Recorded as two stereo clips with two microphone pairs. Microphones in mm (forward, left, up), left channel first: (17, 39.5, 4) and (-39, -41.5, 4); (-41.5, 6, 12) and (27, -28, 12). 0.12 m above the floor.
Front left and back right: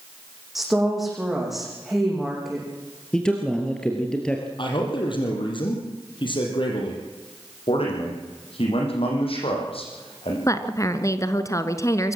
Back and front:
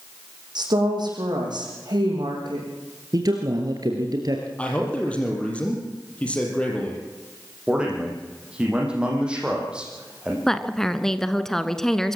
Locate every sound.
0.6 s a woman speaking: 35° right, 7.5 m
3.1 s a man speaking: 25° right, 2.5 m
4.6 s a man speaking: 80° left, 4.5 m
7.7 s a man speaking: 50° left, 6.5 m
10.5 s a woman speaking: 75° left, 1.3 m